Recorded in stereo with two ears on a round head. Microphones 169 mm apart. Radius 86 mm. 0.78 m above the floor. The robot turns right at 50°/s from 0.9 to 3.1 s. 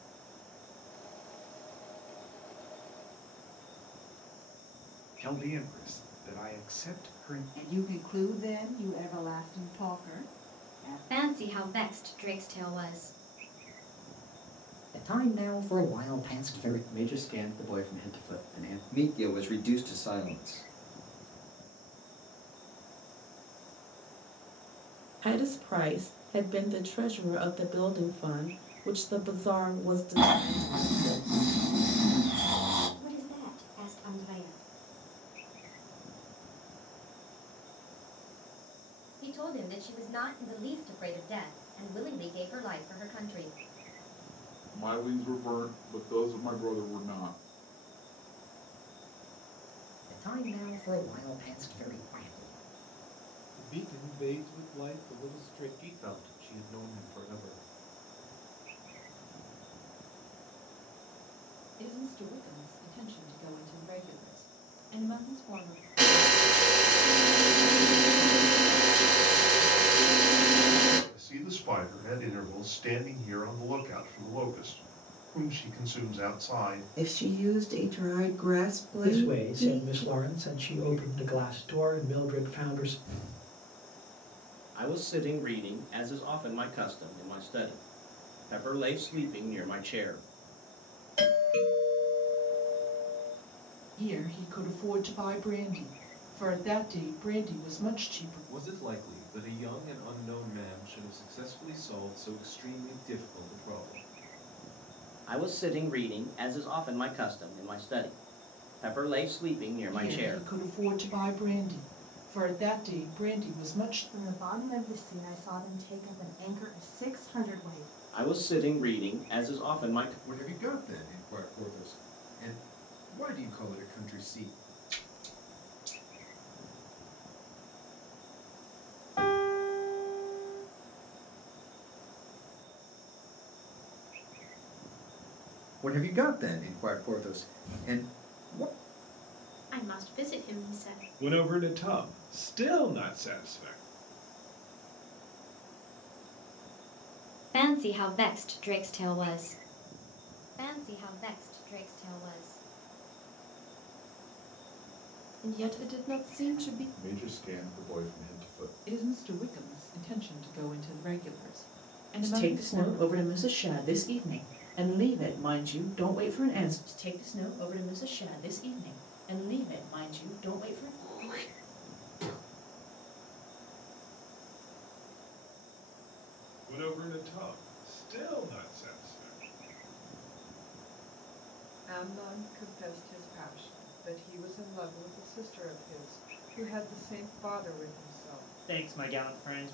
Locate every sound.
5.2 s a man speaking: 5° left (ahead or behind), 0.6 m
7.5 s a woman speaking: 15° left (ahead or behind), 0.9 m
11.1 s a woman speaking: 45° right (ahead or behind), 0.8 m
14.9 s a man speaking: 25° left (ahead or behind), 0.7 m
16.9 s a man speaking: 20° left (ahead or behind), 0.8 m
18.9 s a man speaking: 10° left (ahead or behind), 0.6 m
25.2 s a woman speaking: 30° right (ahead or behind), 0.5 m
30.2 s snoring: 10° right (ahead or behind), 1.2 m
33.0 s a woman speaking: 25° right (ahead or behind), 1.3 m
39.2 s a woman speaking: 10° left (ahead or behind), 0.8 m
44.7 s a man speaking: 20° left (ahead or behind), 0.8 m
50.1 s a man speaking: 50° left (ahead or behind), 0.8 m
53.6 s a man speaking: 30° left (ahead or behind), 0.5 m
55.8 s a man speaking: 10° right (ahead or behind), 1.0 m
61.8 s a woman speaking: 15° right (ahead or behind), 1.6 m
66.0 s a drill: 40° right (ahead or behind), 0.7 m
71.1 s a man speaking: 20° right (ahead or behind), 1.6 m
77.0 s a woman speaking: 15° right (ahead or behind), 0.6 m
79.0 s a man speaking: 35° left (ahead or behind), 1.1 m
83.0 s an explosion: 45° right (ahead or behind), 1.3 m
84.8 s a man speaking: 45° right (ahead or behind), 0.7 m
91.2 s a doorbell: 20° right (ahead or behind), 1.8 m
94.0 s a woman speaking: 10° right (ahead or behind), 1.6 m
98.5 s a man speaking: 50° right (ahead or behind), 1.6 m
105.3 s a man speaking: 10° right (ahead or behind), 0.6 m
109.9 s a woman speaking: 40° right (ahead or behind), 1.2 m
114.1 s a woman speaking: 20° right (ahead or behind), 0.7 m
118.1 s a man speaking: 25° left (ahead or behind), 0.7 m
120.3 s a man speaking: 50° left (ahead or behind), 0.8 m
124.9 s a splash: 75° right (ahead or behind), 0.8 m
129.2 s a piano: 20° left (ahead or behind), 0.6 m
135.8 s a man speaking: 15° right (ahead or behind), 0.5 m
137.7 s an explosion: 35° right (ahead or behind), 0.9 m
139.7 s a woman speaking: 60° left (ahead or behind), 0.9 m
141.2 s a man speaking: 45° right (ahead or behind), 0.6 m
147.5 s a woman speaking: 35° left (ahead or behind), 0.5 m
150.6 s a woman speaking: 15° left (ahead or behind), 0.7 m
155.4 s a woman speaking: 5° right (ahead or behind), 0.8 m
157.0 s a man speaking: 20° right (ahead or behind), 1.0 m
158.9 s a woman speaking: 5° right (ahead or behind), 0.8 m
162.2 s a woman speaking: 15° right (ahead or behind), 1.1 m
166.9 s a woman speaking: 45° left (ahead or behind), 0.8 m
171.0 s throat clearing: 5° right (ahead or behind), 1.2 m
176.7 s a man speaking: 60° right (ahead or behind), 1.4 m
181.9 s a woman speaking: 10° right (ahead or behind), 1.2 m
188.7 s a man speaking: 25° left (ahead or behind), 0.5 m